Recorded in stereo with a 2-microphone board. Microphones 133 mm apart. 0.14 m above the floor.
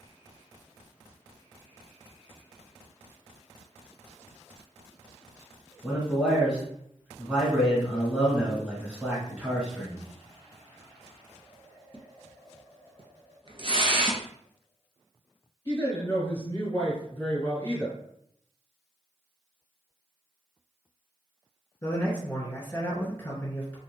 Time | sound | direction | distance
5.8 | a man speaking | 10° right (ahead or behind) | 1.3 m
11.9 | a splash | 45° right (ahead or behind) | 0.7 m
15.7 | a woman speaking | 15° left (ahead or behind) | 1.2 m
21.8 | a man speaking | 15° left (ahead or behind) | 1.9 m